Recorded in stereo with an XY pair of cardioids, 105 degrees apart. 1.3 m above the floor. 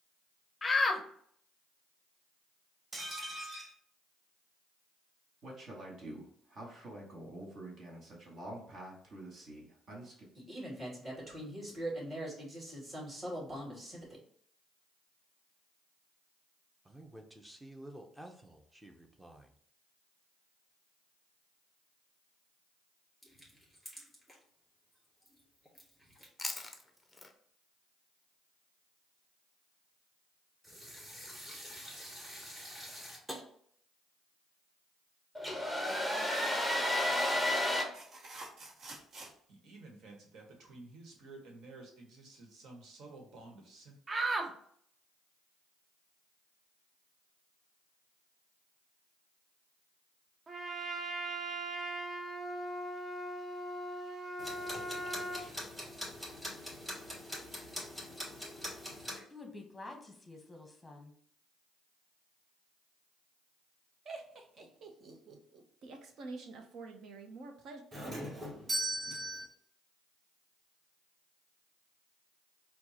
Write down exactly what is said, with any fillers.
Ah! What shall I do? How shall I go over again such a long path through the sea, unskilled? He even fancied that between his spirit and theirs existed some subtle bond of sympathy. I went to see little Ethel, she replied. He even fancied that between his spirit and theirs existed some subtle bond of sympathy. Ah! He would be glad to see his little son. The explanation afforded Mary more pleasure.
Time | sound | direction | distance
0.6 | a shout | 25° left | 0.6 m
2.9 | dishes clattering | 25° right | 1.5 m
5.4 | a man speaking | 50° right | 2 m
10.3 | a man speaking | 25° right | 2.5 m
16.9 | a man speaking | 10° right | 0.8 m
23.2 | crushing | 5° left | 2.5 m
26.4 | chewing | 10° left | 0.6 m
30.6 | a running tap | 5° right | 2.5 m
33.3 | tapping | 15° right | 1.0 m
35.4 | a hair dryer | 5° right | 1.0 m
37.9 | tearing paper | 60° right | 1.2 m
39.5 | a man speaking | 65° right | 1.4 m
44.1 | a shout | 30° right | 0.7 m
50.5 | a trumpet | 35° right | 0.8 m
54.4 | ticking | straight ahead | 3 m
59.3 | a woman speaking | 10° left | 1.1 m
64.0 | laughter | 45° right | 1.1 m
65.8 | a woman speaking | 60° right | 0.9 m
67.9 | a doorbell | 35° right | 2.0 m